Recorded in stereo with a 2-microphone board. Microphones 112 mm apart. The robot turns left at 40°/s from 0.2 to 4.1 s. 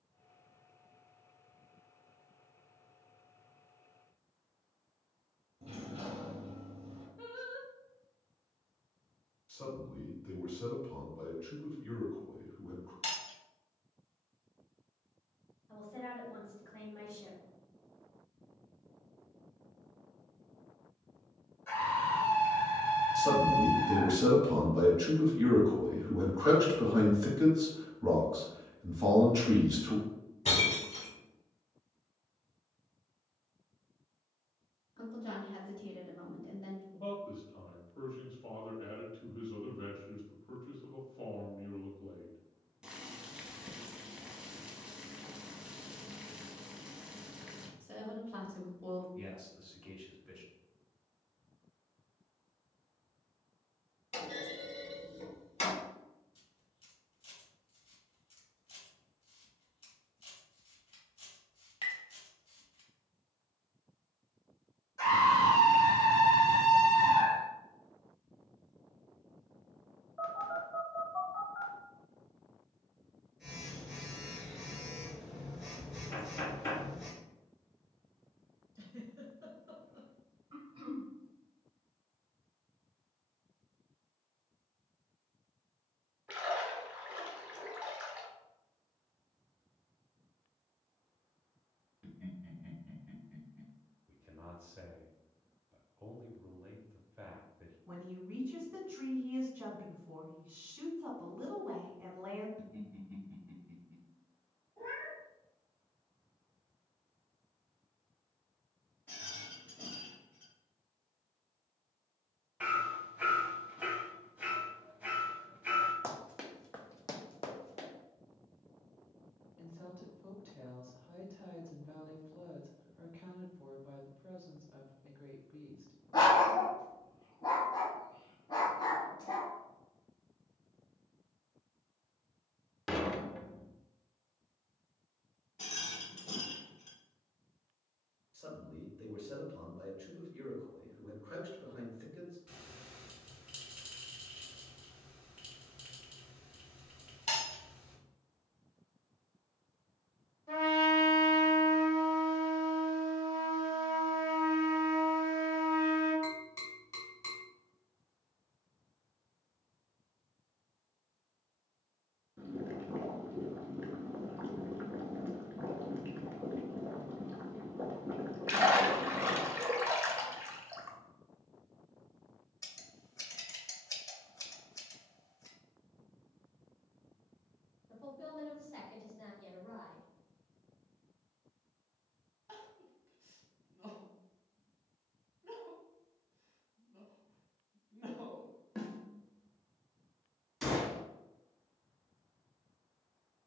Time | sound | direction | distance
5.6 | a sliding door | 60° right (ahead or behind) | 0.7 m
7.2 | singing | 25° right (ahead or behind) | 1.3 m
9.5 | a man speaking | 10° left (ahead or behind) | 2.0 m
13.0 | breaking glass | 65° left (ahead or behind) | 0.9 m
15.7 | a woman speaking | 20° left (ahead or behind) | 1.6 m
21.7 | a scream | 20° left (ahead or behind) | 0.9 m
23.1 | a man speaking | 35° right (ahead or behind) | 1.4 m
30.4 | breaking glass | 70° left (ahead or behind) | 1.5 m
35.0 | a woman speaking | 45° left (ahead or behind) | 1.4 m
36.9 | a man speaking | 40° left (ahead or behind) | 1.4 m
42.8 | boiling | 10° right (ahead or behind) | 0.6 m
47.8 | a woman speaking | 15° right (ahead or behind) | 0.9 m
49.1 | a man speaking | 5° right (ahead or behind) | 1.2 m
54.1 | a clunk | 65° left (ahead or behind) | 1.4 m
56.4 | a camera shutter | 50° left (ahead or behind) | 1.9 m
61.8 | tapping | 50° left (ahead or behind) | 0.9 m
65.0 | a scream | 25° left (ahead or behind) | 1.7 m
70.2 | a phone buzzing | centre (ahead or behind) | 1.4 m
76.1 | knocking | 20° left (ahead or behind) | 1.7 m
78.8 | a giggle | 30° right (ahead or behind) | 1.1 m
80.5 | throat clearing | 50° right (ahead or behind) | 0.7 m
86.3 | a splash | 15° right (ahead or behind) | 0.9 m
92.0 | laughter | 15° right (ahead or behind) | 1.1 m
94.1 | a man speaking | 20° right (ahead or behind) | 1.0 m
97.9 | a woman speaking | 20° right (ahead or behind) | 1.4 m
102.6 | laughter | 20° right (ahead or behind) | 0.9 m
104.8 | a cat meowing | 20° left (ahead or behind) | 1.8 m
109.1 | a rattle | 15° left (ahead or behind) | 1.7 m
112.6 | hammering | 10° right (ahead or behind) | 0.7 m
116.0 | running footsteps | 20° right (ahead or behind) | 1.0 m
119.6 | a woman speaking | 15° right (ahead or behind) | 0.9 m
126.1 | a dog barking | 40° left (ahead or behind) | 0.8 m
132.9 | dishes clattering | centre (ahead or behind) | 0.6 m
135.6 | a rattle | 70° left (ahead or behind) | 0.7 m
138.3 | a man speaking | 20° right (ahead or behind) | 1.1 m
142.5 | a bell | 10° right (ahead or behind) | 1.5 m
147.3 | breaking glass | 85° left | 1.3 m
150.5 | a trumpet | 20° left (ahead or behind) | 1.6 m
156.2 | tapping | 25° left (ahead or behind) | 1.8 m
162.4 | boiling | 20° right (ahead or behind) | 0.6 m
168.5 | a splash | 25° right (ahead or behind) | 0.5 m
172.6 | scissors | 30° left (ahead or behind) | 0.5 m
177.9 | a woman speaking | 20° left (ahead or behind) | 1.9 m
182.5 | crying | 20° right (ahead or behind) | 0.8 m
188.8 | a snare drum | centre (ahead or behind) | 0.7 m
190.6 | a gunshot | 5° left (ahead or behind) | 1.2 m